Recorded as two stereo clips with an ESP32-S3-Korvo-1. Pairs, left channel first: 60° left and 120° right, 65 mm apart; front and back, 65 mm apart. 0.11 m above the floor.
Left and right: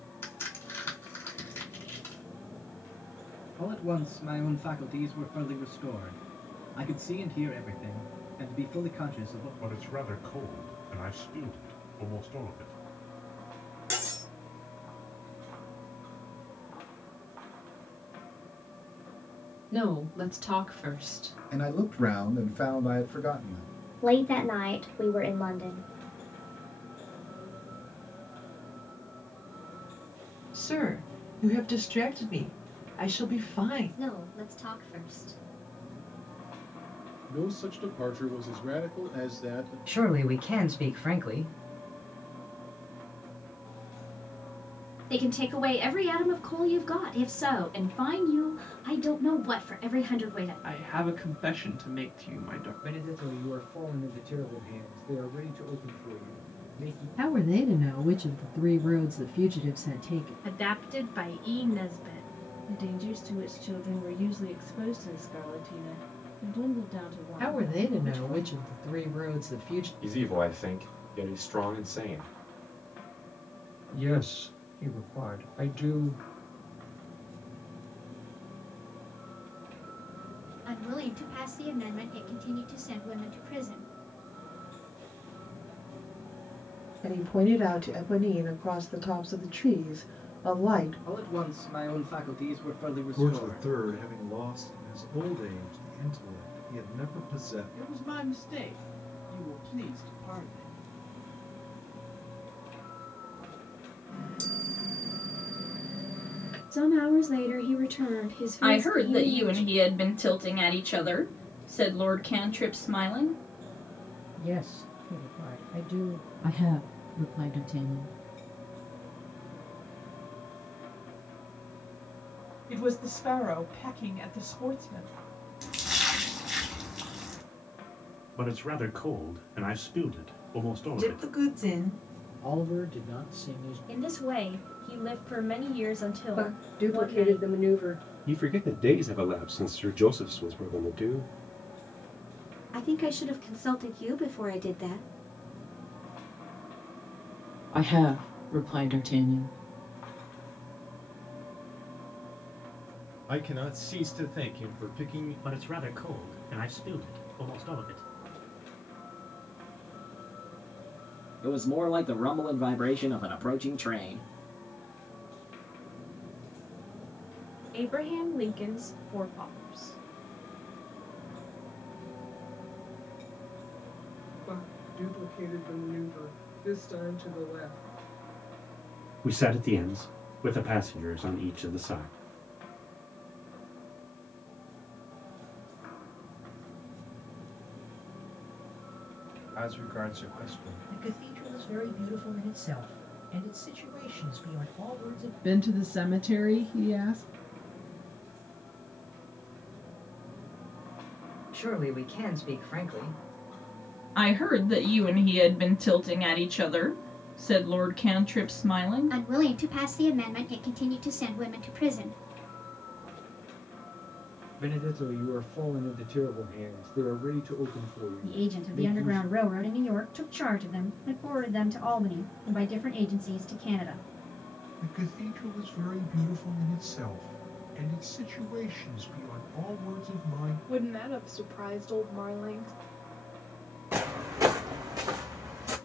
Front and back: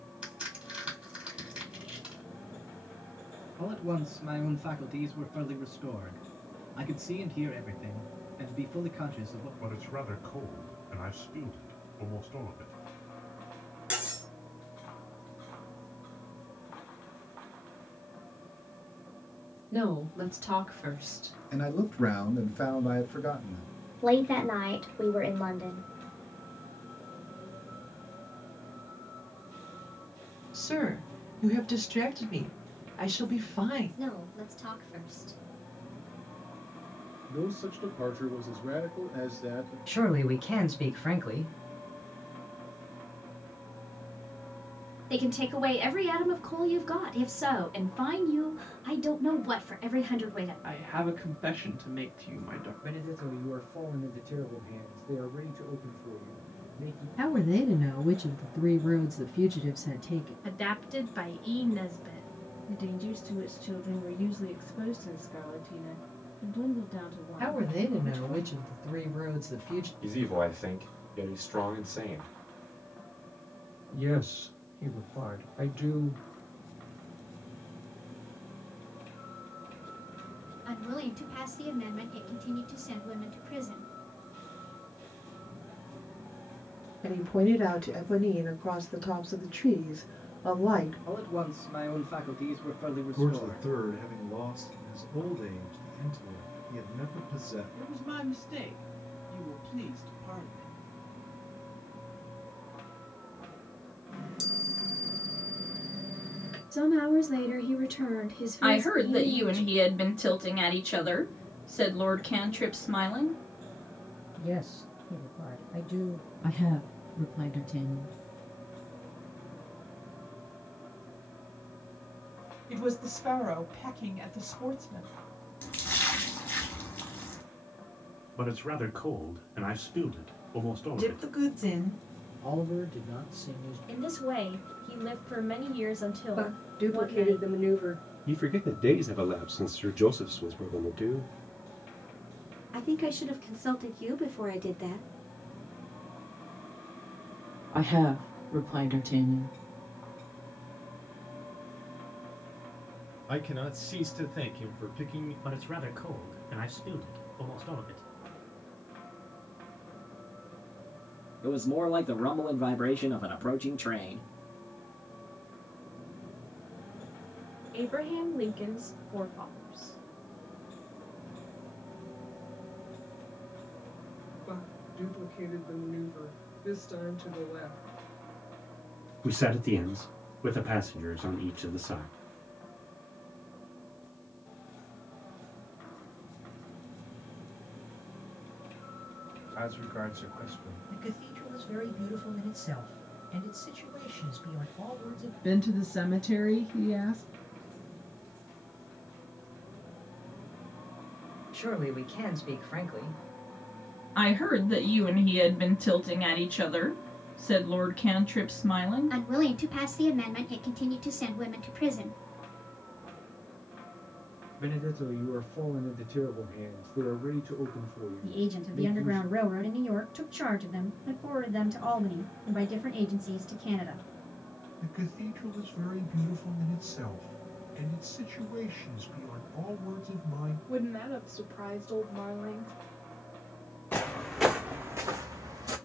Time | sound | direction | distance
0.2 | a crack | 110° left | 1.5 m
3.6 | a man speaking | 115° left | 2.5 m
9.6 | a man speaking | 125° left | 1.9 m
13.9 | cutlery clinking | 120° right | 0.9 m
19.7 | a woman speaking | 165° right | 1.2 m
21.5 | a man speaking | 40° left | 1.2 m
24.0 | a woman speaking | 110° left | 1.6 m
30.5 | a woman speaking | 80° left | 1.3 m
34.0 | a woman speaking | 105° left | 1.5 m
37.3 | a man speaking | 165° left | 1.4 m
39.9 | a man speaking | 90° right | 1.3 m
45.1 | a woman speaking | 110° left | 1.7 m
50.6 | a woman speaking | 170° left | 1.1 m
52.8 | a man speaking | 175° right | 1.4 m
57.2 | a woman speaking | 100° right | 1.6 m
60.4 | a woman speaking | 65° left | 1.2 m
62.7 | a woman speaking | 25° left | 1.2 m
67.4 | a woman speaking | 175° left | 1.8 m
70.0 | a man speaking | 155° right | 1.8 m
73.9 | a woman speaking | 135° left | 1.5 m
80.7 | a woman speaking | 85° right | 1.1 m
87.0 | a woman speaking | 40° left | 1.4 m
91.0 | a man speaking | 30° left | 1.5 m
93.2 | a man speaking | 130° right | 1.7 m
97.8 | a woman speaking | 130° left | 2 m
104.1 | a chime | 105° left | 0.9 m
106.7 | a woman speaking | 90° left | 1.9 m
108.6 | a woman speaking | 65° left | 1.6 m
114.4 | a woman speaking | 80° right | 1.5 m
116.4 | a woman speaking | 80° right | 1.4 m
122.7 | a woman speaking | 115° left | 2 m
125.6 | a splash | 45° right | 0.7 m
128.4 | a man speaking | 160° right | 1.1 m
130.9 | a woman speaking | 135° right | 1.5 m
132.4 | a man speaking | 100° left | 2 m
133.9 | a woman speaking | 110° left | 1.2 m
136.4 | a woman speaking | 110° left | 1.4 m
138.3 | a man speaking | 115° right | 1.5 m
142.7 | a woman speaking | 130° left | 1.5 m
147.7 | a woman speaking | straight behind | 1.2 m
153.3 | a man speaking | 105° right | 1.1 m
155.4 | a man speaking | 130° right | 1.3 m
161.4 | a man speaking | 15° left | 1.3 m
167.7 | a woman speaking | 155° left | 1.1 m
174.5 | a woman speaking | 105° left | 1.7 m
179.2 | a man speaking | 155° right | 1.6 m
189.6 | a man speaking | 165° left | 1.6 m
190.9 | a man speaking | 90° right | 1.2 m
195.4 | a woman speaking | 80° right | 1.6 m
201.5 | a man speaking | 100° left | 1.7 m
204.2 | a woman speaking | straight ahead | 1.1 m
209.1 | a woman speaking | 105° right | 1.3 m
214.6 | a man speaking | 165° right | 1.4 m
218.2 | a woman speaking | 115° left | 1.2 m
224.8 | a man speaking | 155° left | 1.9 m
230.7 | a woman speaking | 170° right | 1.6 m
233.9 | footsteps | 65° right | 0.7 m